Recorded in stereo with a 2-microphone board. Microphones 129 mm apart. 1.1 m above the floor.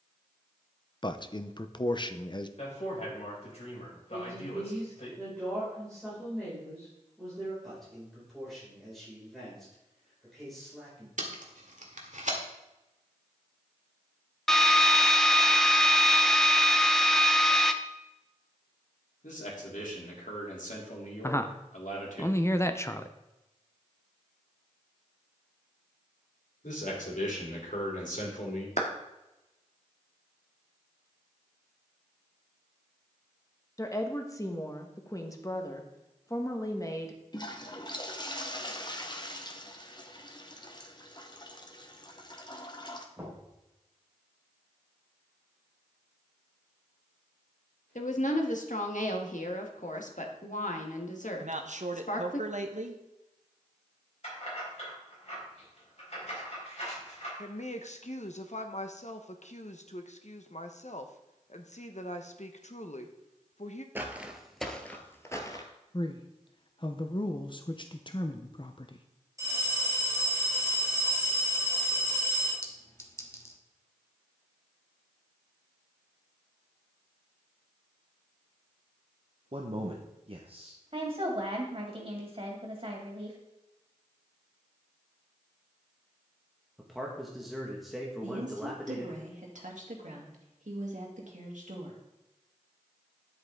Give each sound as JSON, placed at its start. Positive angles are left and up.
{"t": 1.0, "sound": "a man speaking", "side_deg": 35, "distance_m": 0.6}
{"t": 2.6, "sound": "a man speaking", "side_deg": 55, "distance_m": 5.0}
{"t": 4.1, "sound": "a woman speaking", "side_deg": 5, "distance_m": 5.0}
{"t": 7.6, "sound": "a man speaking", "side_deg": 0, "distance_m": 5.5}
{"t": 11.2, "sound": "tape being pulled", "side_deg": -70, "distance_m": 1.7}
{"t": 14.5, "sound": "a drill", "side_deg": 5, "distance_m": 0.6}
{"t": 19.2, "sound": "a man speaking", "side_deg": 80, "distance_m": 3.0}
{"t": 21.2, "sound": "a man speaking", "side_deg": 20, "distance_m": 0.6}
{"t": 26.6, "sound": "a man speaking", "side_deg": 85, "distance_m": 3.0}
{"t": 28.8, "sound": "a clap", "side_deg": 80, "distance_m": 1.4}
{"t": 33.8, "sound": "a woman speaking", "side_deg": 25, "distance_m": 1.2}
{"t": 37.3, "sound": "a toilet flushing", "side_deg": 35, "distance_m": 0.9}
{"t": 43.2, "sound": "knocking", "side_deg": -15, "distance_m": 4.5}
{"t": 48.0, "sound": "a woman speaking", "side_deg": 75, "distance_m": 1.3}
{"t": 51.4, "sound": "a man speaking", "side_deg": -70, "distance_m": 1.0}
{"t": 54.2, "sound": "keys jangling", "side_deg": 55, "distance_m": 4.0}
{"t": 57.4, "sound": "a woman speaking", "side_deg": 65, "distance_m": 0.9}
{"t": 64.0, "sound": "footsteps", "side_deg": -15, "distance_m": 1.1}
{"t": 65.9, "sound": "a man speaking", "side_deg": 40, "distance_m": 0.6}
{"t": 69.4, "sound": "a bell", "side_deg": -25, "distance_m": 5.5}
{"t": 72.6, "sound": "a clink", "side_deg": 20, "distance_m": 1.1}
{"t": 79.5, "sound": "a man speaking", "side_deg": -45, "distance_m": 1.0}
{"t": 80.9, "sound": "a woman speaking", "side_deg": -50, "distance_m": 2.0}
{"t": 86.8, "sound": "a man speaking", "side_deg": 0, "distance_m": 1.4}
{"t": 88.2, "sound": "a woman speaking", "side_deg": -75, "distance_m": 2.0}